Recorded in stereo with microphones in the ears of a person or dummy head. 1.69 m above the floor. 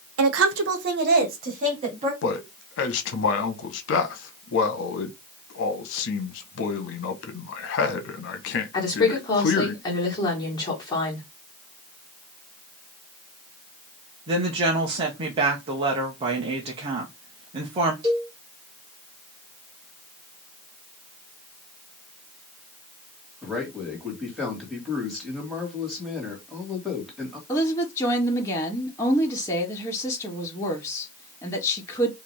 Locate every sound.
0.2 s a woman speaking: 75° right (ahead or behind), 1.2 m; by 2.1 s 25° right (ahead or behind), 2 m
2.2 s a man speaking: 75° left (ahead or behind), 1.3 m
8.7 s a woman speaking: 25° left (ahead or behind), 2.5 m
14.3 s a woman speaking: 25° right (ahead or behind), 1.0 m
18.0 s a cowbell: 30° right (ahead or behind), 1.8 m
23.4 s a man speaking: 5° left (ahead or behind), 2.5 m
27.5 s a woman speaking: 15° left (ahead or behind), 1.7 m